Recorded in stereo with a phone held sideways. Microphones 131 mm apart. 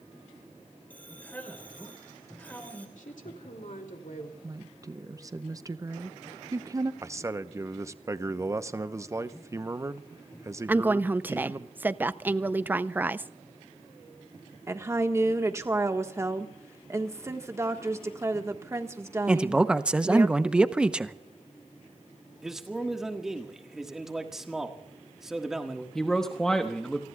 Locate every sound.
0.9 s a man speaking: 10° left (ahead or behind), 4 m
3.0 s a woman speaking: 80° left, 2.5 m
4.4 s a woman speaking: 25° right (ahead or behind), 0.6 m
7.0 s a man speaking: 25° right (ahead or behind), 0.8 m
10.7 s a woman speaking: 15° right (ahead or behind), 0.6 m
14.7 s a woman speaking: 20° right (ahead or behind), 1.5 m
19.3 s a man speaking: 10° right (ahead or behind), 0.8 m
22.4 s a man speaking: 5° right (ahead or behind), 1.4 m
25.9 s a man speaking: 5° left (ahead or behind), 1.0 m